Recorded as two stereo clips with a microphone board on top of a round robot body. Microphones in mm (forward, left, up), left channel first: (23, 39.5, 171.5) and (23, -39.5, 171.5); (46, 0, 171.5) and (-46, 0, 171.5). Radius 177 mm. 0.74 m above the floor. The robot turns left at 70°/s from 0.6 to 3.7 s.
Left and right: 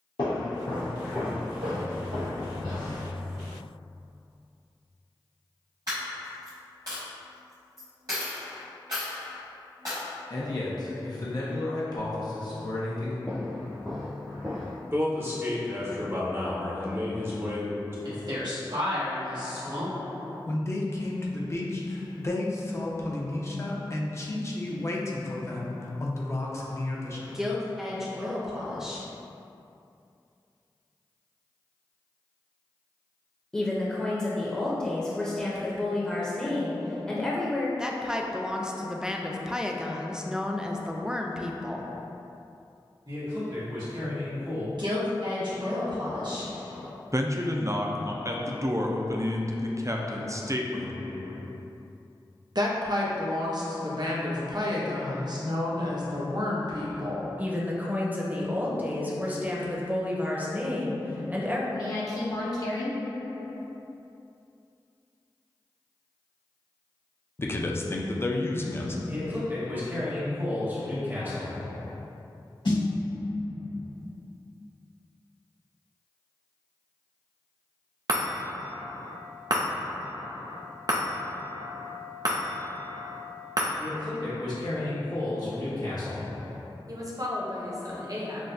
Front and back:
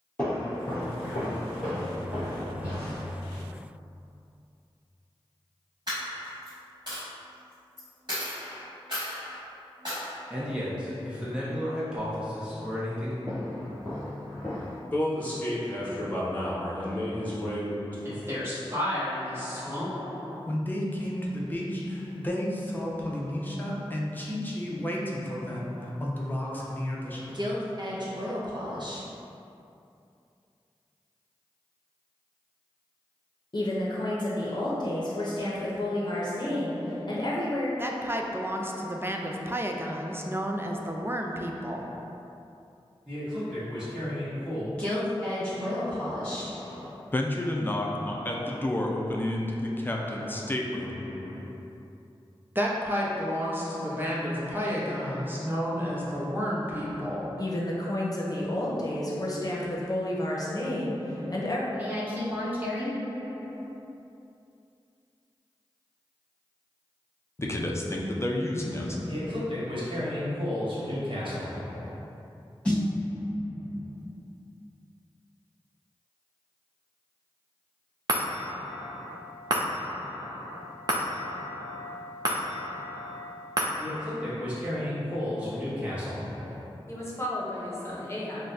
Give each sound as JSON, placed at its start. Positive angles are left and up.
{"t": 0.2, "sound": "footsteps", "azimuth_deg": 80, "distance_m": 1.2}
{"t": 5.9, "sound": "a dropped coin", "azimuth_deg": -140, "distance_m": 0.6}
{"t": 10.3, "sound": "a man speaking", "azimuth_deg": 105, "distance_m": 1.0}
{"t": 13.3, "sound": "footsteps", "azimuth_deg": 135, "distance_m": 0.8}
{"t": 14.9, "sound": "a man speaking", "azimuth_deg": -60, "distance_m": 1.1}
{"t": 18.1, "sound": "a woman speaking", "azimuth_deg": -115, "distance_m": 1.4}
{"t": 20.5, "sound": "a man speaking", "azimuth_deg": 60, "distance_m": 0.9}
{"t": 27.3, "sound": "a woman speaking", "azimuth_deg": -170, "distance_m": 1.2}
{"t": 33.5, "sound": "a woman speaking", "azimuth_deg": 10, "distance_m": 0.8}
{"t": 37.8, "sound": "a woman speaking", "azimuth_deg": -160, "distance_m": 0.5}
{"t": 43.0, "sound": "a man speaking", "azimuth_deg": -95, "distance_m": 1.6}
{"t": 44.7, "sound": "a woman speaking", "azimuth_deg": -75, "distance_m": 1.7}
{"t": 47.1, "sound": "a man speaking", "azimuth_deg": -60, "distance_m": 0.6}
{"t": 52.5, "sound": "a woman speaking", "azimuth_deg": -110, "distance_m": 0.9}
{"t": 57.4, "sound": "a woman speaking", "azimuth_deg": -25, "distance_m": 0.9}
{"t": 61.7, "sound": "a woman speaking", "azimuth_deg": 115, "distance_m": 1.3}
{"t": 67.4, "sound": "a man speaking", "azimuth_deg": 45, "distance_m": 0.7}
{"t": 69.1, "sound": "a man speaking", "azimuth_deg": -155, "distance_m": 1.2}
{"t": 72.7, "sound": "a snare drum", "azimuth_deg": 80, "distance_m": 2.0}
{"t": 78.1, "sound": "a chime", "azimuth_deg": -130, "distance_m": 0.8}
{"t": 83.8, "sound": "a man speaking", "azimuth_deg": 105, "distance_m": 1.6}
{"t": 86.9, "sound": "a woman speaking", "azimuth_deg": -55, "distance_m": 1.0}